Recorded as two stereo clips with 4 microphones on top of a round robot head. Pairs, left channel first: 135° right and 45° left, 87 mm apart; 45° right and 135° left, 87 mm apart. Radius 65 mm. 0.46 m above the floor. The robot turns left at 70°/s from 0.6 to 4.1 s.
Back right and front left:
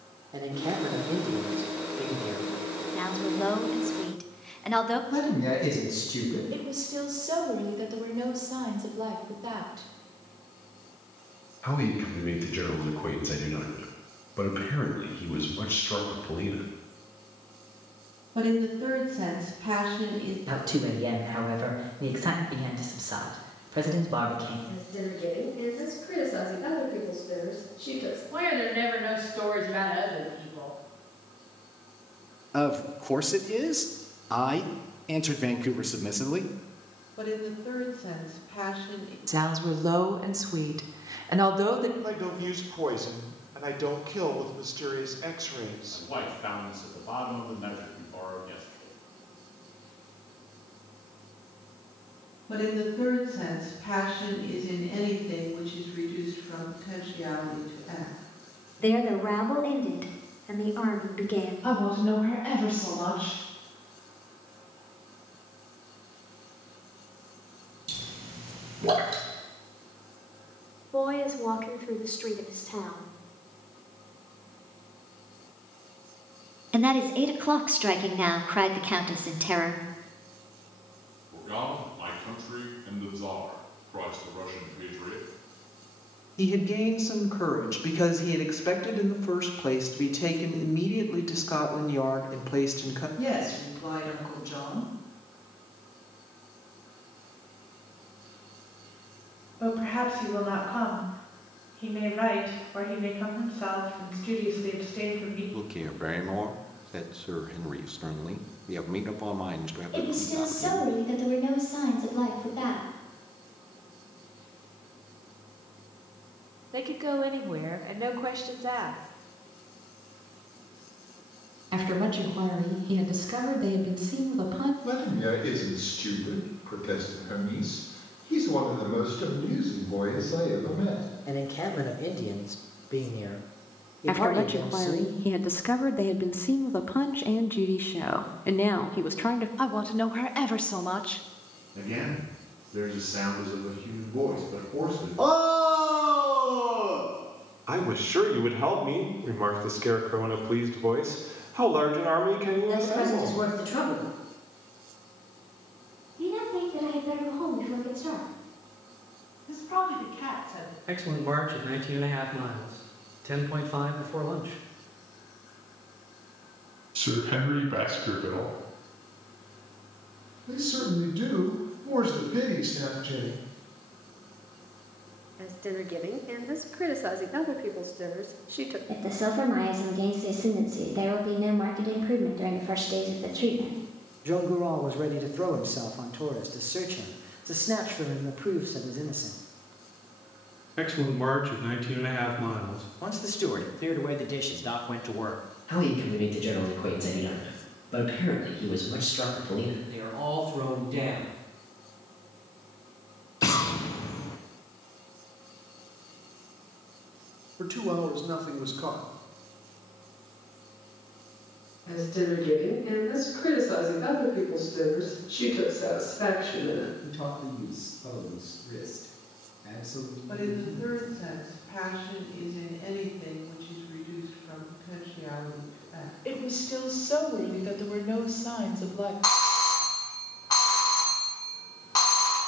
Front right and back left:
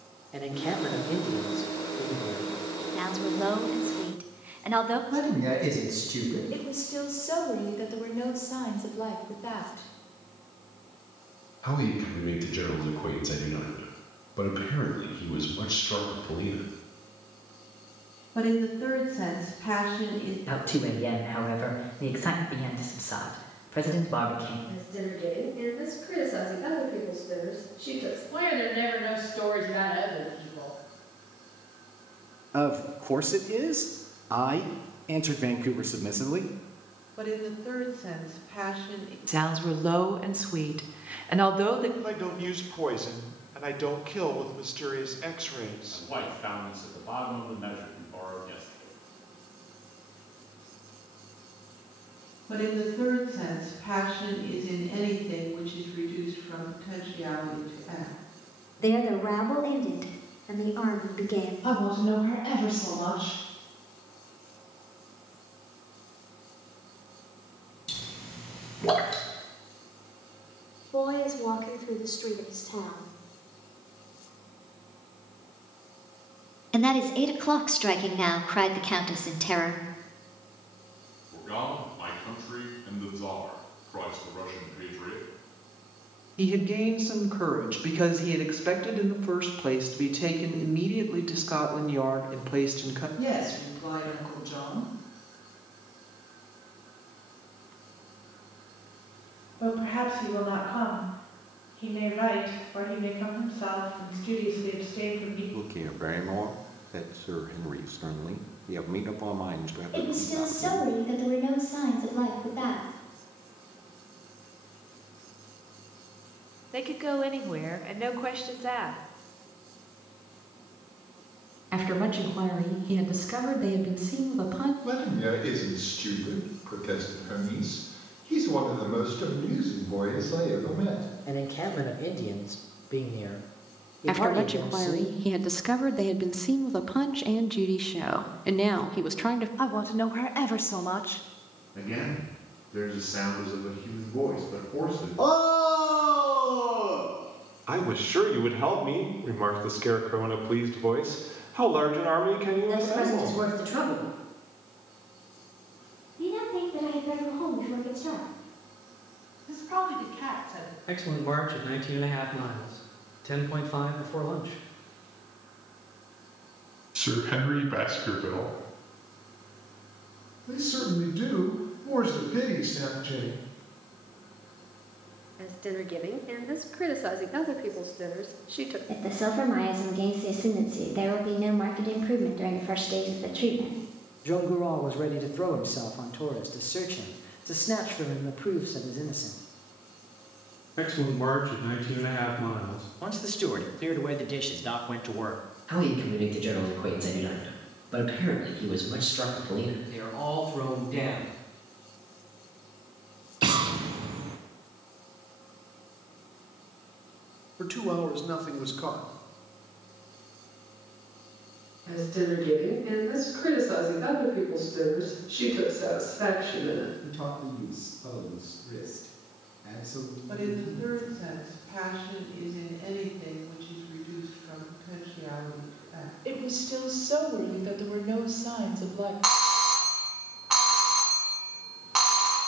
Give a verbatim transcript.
An encampment of Indians came near. Sounds were low and sweet, and although Vladimir isn't stupid. It was still so early that there were no signs of life without. How he had come to make the general's acquaintance I do not know, but apparently he was much struck with Polina. But in the third sense, passion is... About two a m, however, the excitement began to subside. President Barbicane. Miss Dinnergate is criticizing other people's dinners. She took... Why are there never no stories about other people? Of course it is. I answered Vancouver submissively. But in the third sense, passion... Sounds were low and sweet, and although the... I don't use poison, and I don't kill with mysterious x-rays. My wife found this at the bottom of the measure you borrowed yesterday. But in the third sense, passion is in anything which is reduced from potentiality to act. There the rabble ended, and the army began. I want to know her ever so much. Boy is walking through the street of his town. And that is eight o'clock striking now, cried the Countess in terror. For God, my country, and the Tsar, cries the Russian patriot. He had gained some courage because he had expected in the first place to be taken immediately to Scotland Yard and placed in custody. Yes, replied Uncle John. But perhaps he will not come. He may write, or he may come himself and studiously abstain from meeting. Look here, Barrymore, said Sir Henry sternly. We have made up our minds to have... It was still so early that there were no signs of life without. They could go anywhere, and no questions asked. After much inquiry, he had discovered they had been seen with a punt. Vladimir isn't stupid, protested her niece. He's one of the most amusing boys I ever met. An encampment of Indians being near. After much inquiry, he had discovered they had been seen with a Punch and Judy show. And now he was trying to... I want to know her ever so much. Again, there's the sounds of a human voice, but hoarser. Oh! I was sure you would help me, remarked the Scarecrow in a pleased voice. How large an army can you assemble? This present is worth the trouble. Do you not think that I had better go home before it gets dark? It's probably the cat, said. Excellent march at nineteen and a half miles. ten point five before lunch. Sir Henry Baskerville. They certainly do. More's the pity, snapped Jenny. As dinner giving and as criticizing other people's dinners, she took... If the sulfur miasm gains the ascendancy, there will be no marked improvement during the first days of the treatment. Joan Gouraud was ready to throw himself on Torres to search him, to snatch from him the proofs of his innocence. Excellent march of nineteen and a half miles. Once the steward had cleared away the dishes, Doc went to work. How he came to meet the general's acquaintance, I do not know. But apparently he was much struck with Polina. They are all thrown down. For two hours, nothing was caught. As dinner giving and as criticizing other people's dinners, she took satisfaction in it. Who taught the use of wrist? Absolutely. But in the third sense, passion is in anything which is reduced from potentiality to act. It was still so early that there were no signs of life.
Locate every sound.
0.3 s a man speaking: 55° left, 1.4 m; by 2.5 s 80° right, 1.4 m
3.0 s a woman speaking: 135° right, 1.0 m; by 5.0 s 145° left, 1.0 m
5.1 s a man speaking: 175° right, 4 m
6.5 s a woman speaking: 15° left, 1.9 m
11.6 s a man speaking: 75° right, 2 m
18.4 s a woman speaking: 20° left, 3 m
20.5 s a man speaking: 15° left, 2.5 m
24.7 s a woman speaking: 145° right, 6 m
28.3 s a woman speaking: 30° right, 4 m
32.5 s a man speaking: 130° left, 0.9 m
37.2 s a woman speaking: 145° right, 1.9 m
39.3 s a woman speaking: 70° left, 1.0 m
42.0 s a man speaking: 60° left, 1.4 m
45.9 s a man speaking: 110° right, 4 m
52.5 s a woman speaking: 115° right, 6 m
58.8 s a woman speaking: 80° right, 1.7 m
61.6 s a woman speaking: 65° right, 3 m
67.9 s a pop: 35° left, 4.5 m
70.9 s a woman speaking: 65° right, 1.3 m
76.7 s a woman speaking: 15° left, 1.0 m
81.3 s a man speaking: 15° left, 5 m
86.4 s a woman speaking: 160° right, 1.6 m
93.2 s a woman speaking: 85° right, 4 m
99.6 s a woman speaking: 60° right, 2.5 m
105.5 s a man speaking: 120° left, 1.0 m
109.9 s a woman speaking: 105° right, 3.5 m
116.7 s a woman speaking: 60° left, 1.0 m
121.7 s a woman speaking: 65° left, 2.5 m
124.8 s a man speaking: 125° right, 6 m
131.3 s a man speaking: 90° right, 1.3 m
134.1 s a woman speaking: 125° right, 0.7 m
139.6 s a woman speaking: 75° right, 0.8 m
141.8 s a man speaking: 20° left, 4 m
145.2 s a shout: 35° right, 1.3 m
147.7 s a man speaking: 80° left, 1.7 m
152.7 s a woman speaking: 160° right, 5 m
156.2 s a woman speaking: 25° right, 5 m
159.5 s a woman speaking: 150° right, 4.5 m
160.9 s a man speaking: 10° right, 1.9 m
166.9 s a man speaking: 55° left, 2.5 m
170.5 s a man speaking: 5° left, 4 m
175.4 s a woman speaking: 80° left, 1.0 m
178.9 s a woman speaking: 70° left, 1.4 m
184.2 s a man speaking: straight ahead, 1.2 m
190.8 s a man speaking: 50° right, 1.2 m
193.0 s a man speaking: 120° right, 1.5 m
195.7 s a man speaking: 145° right, 5.5 m
199.9 s a man speaking: 30° left, 4 m
203.4 s an explosion: 170° left, 0.6 m
207.6 s a man speaking: 45° left, 1.8 m
211.9 s a woman speaking: 165° right, 6 m
217.0 s a man speaking: 115° right, 4.5 m
220.3 s a woman speaking: 175° right, 3.5 m
226.2 s a woman speaking: 165° left, 2 m
229.2 s a doorbell: 140° right, 2.5 m